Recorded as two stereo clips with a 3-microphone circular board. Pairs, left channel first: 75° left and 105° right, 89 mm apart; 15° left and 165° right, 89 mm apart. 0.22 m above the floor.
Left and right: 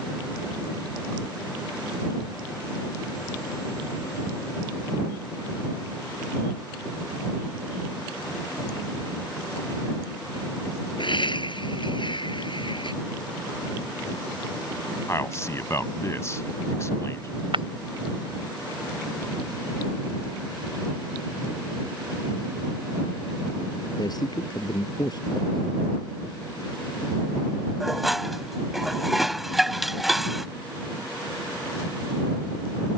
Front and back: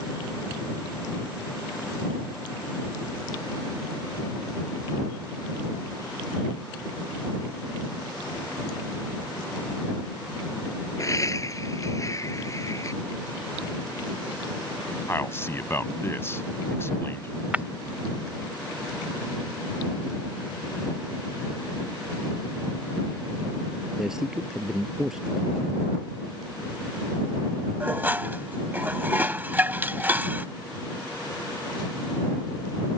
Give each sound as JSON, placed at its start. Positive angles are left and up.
{"t": 11.0, "sound": "laughter", "azimuth_deg": 65}
{"t": 15.1, "sound": "a man speaking", "azimuth_deg": 50}
{"t": 17.5, "sound": "breaking glass", "azimuth_deg": -90}
{"t": 24.0, "sound": "a man speaking", "azimuth_deg": 110}
{"t": 27.8, "sound": "dishes clattering", "azimuth_deg": 170}